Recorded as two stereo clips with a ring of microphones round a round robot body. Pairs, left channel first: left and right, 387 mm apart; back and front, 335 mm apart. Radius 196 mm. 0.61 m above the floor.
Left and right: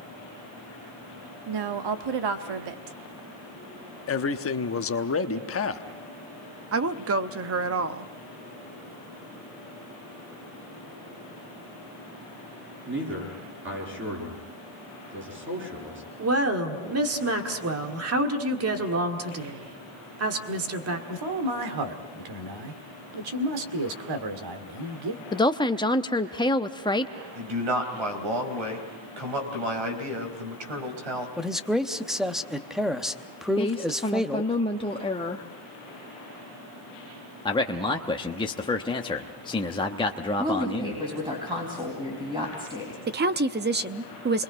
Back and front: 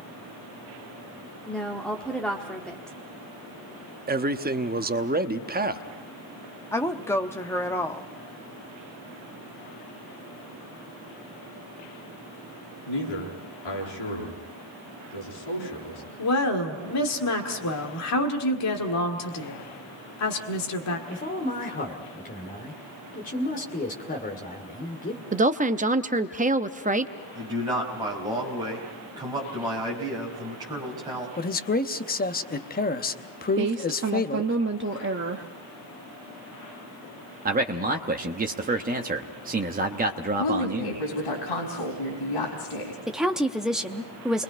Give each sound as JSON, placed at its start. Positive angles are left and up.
{"t": 1.5, "sound": "a woman speaking", "azimuth_deg": -95, "distance_m": 1.0}
{"t": 4.1, "sound": "a man speaking", "azimuth_deg": 50, "distance_m": 1.0}
{"t": 6.7, "sound": "a woman speaking", "azimuth_deg": -105, "distance_m": 0.7}
{"t": 12.8, "sound": "a man speaking", "azimuth_deg": -150, "distance_m": 7.0}
{"t": 16.2, "sound": "a woman speaking", "azimuth_deg": -140, "distance_m": 1.7}
{"t": 21.1, "sound": "a man speaking", "azimuth_deg": -115, "distance_m": 2.0}
{"t": 25.3, "sound": "a woman speaking", "azimuth_deg": 30, "distance_m": 0.5}
{"t": 27.4, "sound": "a man speaking", "azimuth_deg": -80, "distance_m": 4.5}
{"t": 31.4, "sound": "a man speaking", "azimuth_deg": 180, "distance_m": 0.8}
{"t": 33.6, "sound": "a woman speaking", "azimuth_deg": 25, "distance_m": 0.9}
{"t": 37.5, "sound": "a man speaking", "azimuth_deg": 25, "distance_m": 0.9}
{"t": 40.4, "sound": "a woman speaking", "azimuth_deg": -170, "distance_m": 3.5}
{"t": 43.1, "sound": "a woman speaking", "azimuth_deg": -85, "distance_m": 0.6}